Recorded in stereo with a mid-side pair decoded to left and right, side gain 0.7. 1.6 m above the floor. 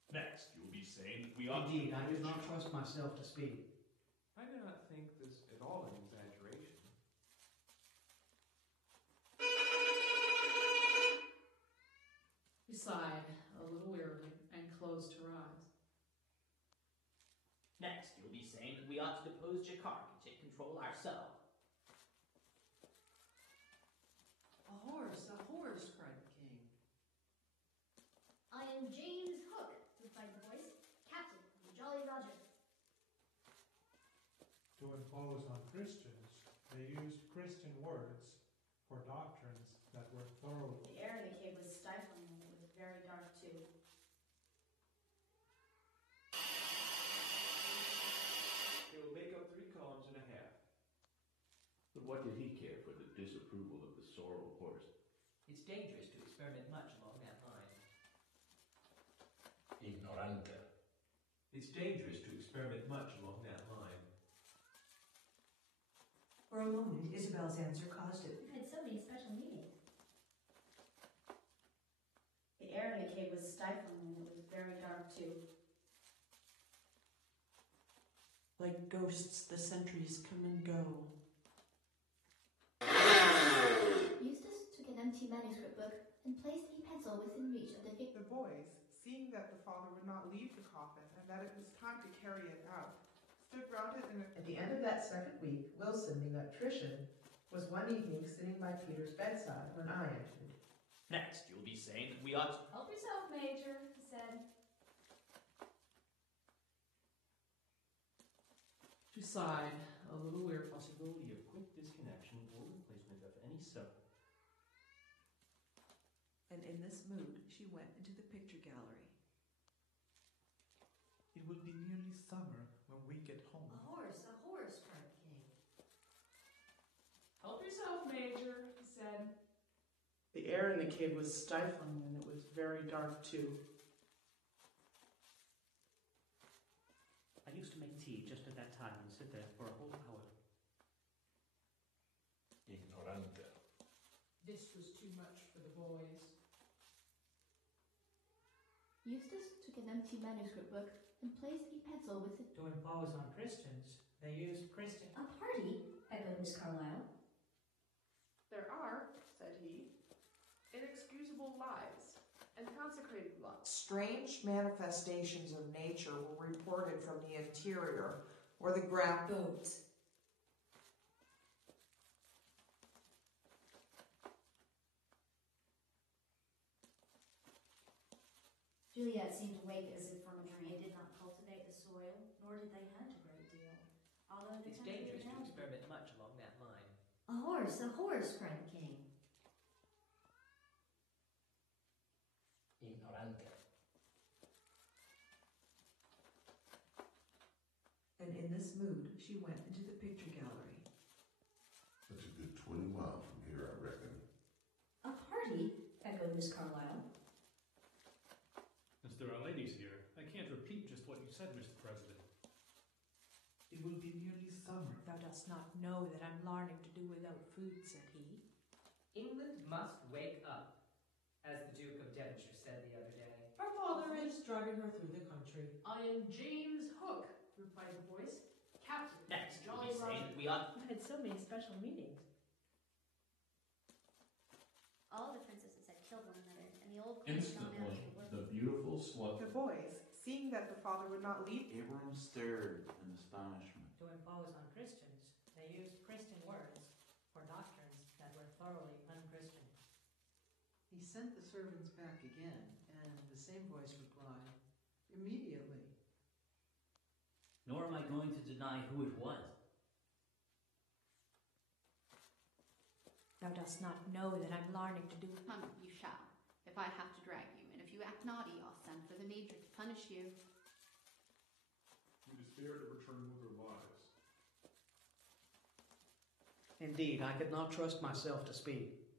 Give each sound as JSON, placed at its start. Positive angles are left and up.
{"t": 0.1, "sound": "a man speaking", "azimuth_deg": 5, "distance_m": 1.1}
{"t": 1.5, "sound": "a man speaking", "azimuth_deg": 30, "distance_m": 1.4}
{"t": 4.4, "sound": "a man speaking", "azimuth_deg": 70, "distance_m": 0.6}
{"t": 9.4, "sound": "a violin", "azimuth_deg": -65, "distance_m": 0.8}
{"t": 12.7, "sound": "a woman speaking", "azimuth_deg": 40, "distance_m": 1.0}
{"t": 17.8, "sound": "a man speaking", "azimuth_deg": 30, "distance_m": 0.6}
{"t": 24.7, "sound": "a woman speaking", "azimuth_deg": -60, "distance_m": 0.8}
{"t": 28.5, "sound": "a woman speaking", "azimuth_deg": 70, "distance_m": 1.0}
{"t": 34.8, "sound": "a man speaking", "azimuth_deg": 50, "distance_m": 0.7}
{"t": 40.9, "sound": "a woman speaking", "azimuth_deg": 35, "distance_m": 1.3}
{"t": 46.3, "sound": "a hiss", "azimuth_deg": -70, "distance_m": 0.6}
{"t": 48.9, "sound": "a man speaking", "azimuth_deg": -45, "distance_m": 0.7}
{"t": 52.0, "sound": "a man speaking", "azimuth_deg": 45, "distance_m": 0.5}
{"t": 55.5, "sound": "a man speaking", "azimuth_deg": -45, "distance_m": 1.2}
{"t": 59.8, "sound": "a man speaking", "azimuth_deg": -50, "distance_m": 0.9}
{"t": 61.5, "sound": "a man speaking", "azimuth_deg": 50, "distance_m": 1.6}
{"t": 66.5, "sound": "a woman speaking", "azimuth_deg": 50, "distance_m": 1.5}
{"t": 68.4, "sound": "a woman speaking", "azimuth_deg": 35, "distance_m": 1.7}
{"t": 72.6, "sound": "a woman speaking", "azimuth_deg": -60, "distance_m": 0.9}
{"t": 78.6, "sound": "a woman speaking", "azimuth_deg": -70, "distance_m": 0.6}
{"t": 82.8, "sound": "a blender", "azimuth_deg": 15, "distance_m": 0.7}
{"t": 84.2, "sound": "a woman speaking", "azimuth_deg": 25, "distance_m": 1.3}
{"t": 88.1, "sound": "a woman speaking", "azimuth_deg": 65, "distance_m": 0.7}
{"t": 94.3, "sound": "a woman speaking", "azimuth_deg": 50, "distance_m": 1.4}
{"t": 101.1, "sound": "a man speaking", "azimuth_deg": 50, "distance_m": 0.6}
{"t": 102.7, "sound": "a woman speaking", "azimuth_deg": 40, "distance_m": 1.6}
{"t": 109.1, "sound": "a woman speaking", "azimuth_deg": 40, "distance_m": 0.5}
{"t": 110.7, "sound": "a man speaking", "azimuth_deg": 35, "distance_m": 0.9}
{"t": 116.5, "sound": "a woman speaking", "azimuth_deg": -5, "distance_m": 0.6}
{"t": 121.3, "sound": "a man speaking", "azimuth_deg": 50, "distance_m": 0.6}
{"t": 123.7, "sound": "a woman speaking", "azimuth_deg": 35, "distance_m": 1.4}
{"t": 127.4, "sound": "a woman speaking", "azimuth_deg": 65, "distance_m": 1.0}
{"t": 130.3, "sound": "a woman speaking", "azimuth_deg": -40, "distance_m": 0.7}
{"t": 137.5, "sound": "a man speaking", "azimuth_deg": -25, "distance_m": 0.6}
{"t": 142.7, "sound": "a man speaking", "azimuth_deg": 15, "distance_m": 0.5}
{"t": 144.4, "sound": "a woman speaking", "azimuth_deg": 60, "distance_m": 1.4}
{"t": 149.1, "sound": "a woman speaking", "azimuth_deg": -5, "distance_m": 0.6}
{"t": 152.6, "sound": "a man speaking", "azimuth_deg": 30, "distance_m": 1.2}
{"t": 155.2, "sound": "a woman speaking", "azimuth_deg": 30, "distance_m": 1.4}
{"t": 158.5, "sound": "a woman speaking", "azimuth_deg": -5, "distance_m": 0.8}
{"t": 163.7, "sound": "a woman speaking", "azimuth_deg": 55, "distance_m": 0.7}
{"t": 169.3, "sound": "a woman speaking", "azimuth_deg": -15, "distance_m": 1.0}
{"t": 178.9, "sound": "a woman speaking", "azimuth_deg": 40, "distance_m": 0.9}
{"t": 180.7, "sound": "a woman speaking", "azimuth_deg": -55, "distance_m": 1.0}
{"t": 184.7, "sound": "a man speaking", "azimuth_deg": 20, "distance_m": 0.8}
{"t": 187.3, "sound": "a woman speaking", "azimuth_deg": 45, "distance_m": 0.6}
{"t": 192.8, "sound": "a man speaking", "azimuth_deg": 45, "distance_m": 1.3}
{"t": 198.2, "sound": "a woman speaking", "azimuth_deg": 20, "distance_m": 1.2}
{"t": 202.1, "sound": "a man speaking", "azimuth_deg": 35, "distance_m": 1.1}
{"t": 205.0, "sound": "a woman speaking", "azimuth_deg": -60, "distance_m": 0.8}
{"t": 209.0, "sound": "a man speaking", "azimuth_deg": 25, "distance_m": 0.8}
{"t": 213.7, "sound": "a man speaking", "azimuth_deg": 40, "distance_m": 1.3}
{"t": 215.1, "sound": "a woman speaking", "azimuth_deg": 25, "distance_m": 0.5}
{"t": 219.2, "sound": "a man speaking", "azimuth_deg": 70, "distance_m": 1.1}
{"t": 223.6, "sound": "a woman speaking", "azimuth_deg": 40, "distance_m": 1.6}
{"t": 225.8, "sound": "a woman speaking", "azimuth_deg": 30, "distance_m": 1.5}
{"t": 229.3, "sound": "a man speaking", "azimuth_deg": 25, "distance_m": 1.0}
{"t": 230.8, "sound": "a woman speaking", "azimuth_deg": 35, "distance_m": 0.6}
{"t": 235.1, "sound": "a woman speaking", "azimuth_deg": -45, "distance_m": 0.5}
{"t": 237.3, "sound": "a man speaking", "azimuth_deg": 15, "distance_m": 1.2}
{"t": 239.4, "sound": "a woman speaking", "azimuth_deg": -30, "distance_m": 0.7}
{"t": 241.7, "sound": "a man speaking", "azimuth_deg": -25, "distance_m": 0.8}
{"t": 244.0, "sound": "a man speaking", "azimuth_deg": -60, "distance_m": 0.7}
{"t": 250.9, "sound": "a woman speaking", "azimuth_deg": -25, "distance_m": 0.8}
{"t": 257.7, "sound": "a man speaking", "azimuth_deg": -15, "distance_m": 1.0}
{"t": 263.4, "sound": "a woman speaking", "azimuth_deg": 0, "distance_m": 0.5}
{"t": 265.5, "sound": "a woman speaking", "azimuth_deg": -35, "distance_m": 0.6}
{"t": 272.3, "sound": "a man speaking", "azimuth_deg": 65, "distance_m": 0.6}
{"t": 276.8, "sound": "a man speaking", "azimuth_deg": -5, "distance_m": 0.6}